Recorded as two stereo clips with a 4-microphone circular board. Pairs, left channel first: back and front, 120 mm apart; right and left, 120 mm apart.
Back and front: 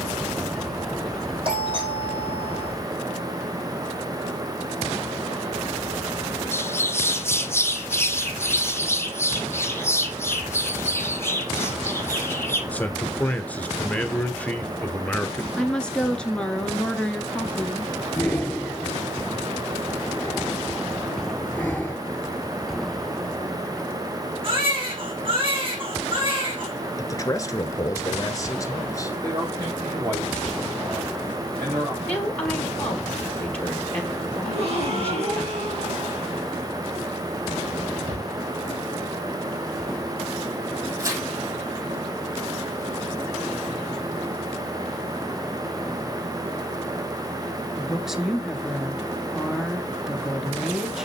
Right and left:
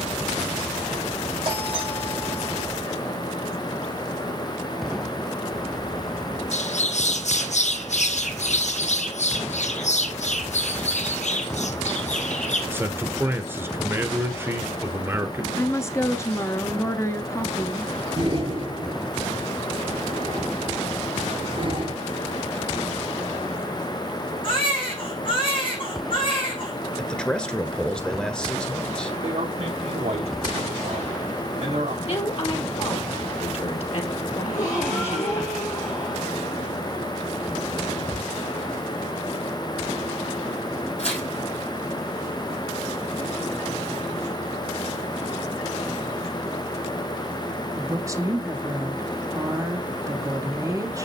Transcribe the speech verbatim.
Sent to Francis, Commander-in-Chief of American... I must go tomorrow and order your coffee. Terrestrial poles, they last six months. They are painted white. And they're up. No, I The books you have read are The Golden Age,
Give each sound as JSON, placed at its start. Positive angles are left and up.
{"t": 1.4, "sound": "a doorbell", "azimuth_deg": 40, "distance_m": 6.5}
{"t": 6.5, "sound": "a bird", "azimuth_deg": -110, "distance_m": 1.0}
{"t": 12.7, "sound": "a man speaking", "azimuth_deg": 125, "distance_m": 1.4}
{"t": 15.6, "sound": "a woman speaking", "azimuth_deg": -110, "distance_m": 1.2}
{"t": 18.2, "sound": "breathing", "azimuth_deg": 105, "distance_m": 1.9}
{"t": 24.4, "sound": "a baby crying", "azimuth_deg": -45, "distance_m": 4.5}
{"t": 27.0, "sound": "a man speaking", "azimuth_deg": -165, "distance_m": 1.3}
{"t": 29.2, "sound": "a man speaking", "azimuth_deg": 55, "distance_m": 4.5}
{"t": 32.0, "sound": "a woman speaking", "azimuth_deg": -105, "distance_m": 2.5}
{"t": 34.4, "sound": "a gasp", "azimuth_deg": -30, "distance_m": 6.0}
{"t": 38.1, "sound": "a shout", "azimuth_deg": -20, "distance_m": 5.5}
{"t": 41.0, "sound": "tearing paper", "azimuth_deg": -60, "distance_m": 4.0}
{"t": 47.8, "sound": "a woman speaking", "azimuth_deg": 85, "distance_m": 1.2}